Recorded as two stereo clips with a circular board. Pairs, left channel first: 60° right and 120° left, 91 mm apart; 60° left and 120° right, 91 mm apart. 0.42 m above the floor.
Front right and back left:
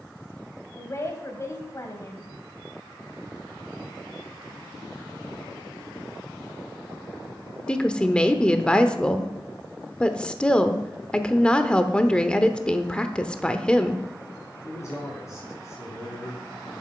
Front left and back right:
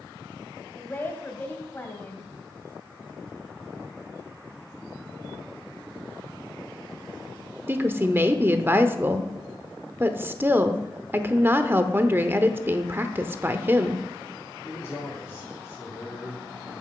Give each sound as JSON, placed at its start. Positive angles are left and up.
{"t": 0.8, "sound": "a woman speaking", "azimuth_deg": -5, "distance_m": 1.9}
{"t": 7.7, "sound": "a woman speaking", "azimuth_deg": -120, "distance_m": 0.8}
{"t": 14.6, "sound": "a man speaking", "azimuth_deg": -5, "distance_m": 5.5}